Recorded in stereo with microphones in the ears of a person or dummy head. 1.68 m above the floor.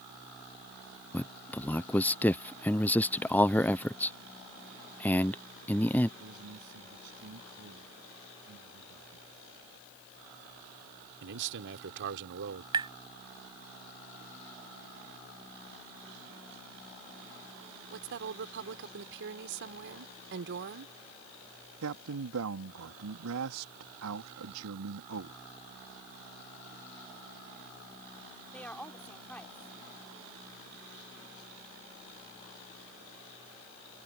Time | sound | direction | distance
1.1 | a man speaking | 10° left (ahead or behind) | ?
6.2 | a man speaking | 90° right | ?
11.2 | a man speaking | 70° right (ahead or behind) | ?
12.7 | tapping | 15° right (ahead or behind) | ?
17.9 | a woman speaking | 65° right (ahead or behind) | ?
21.8 | a man speaking | 75° right (ahead or behind) | ?
28.5 | a woman speaking | 10° left (ahead or behind) | ?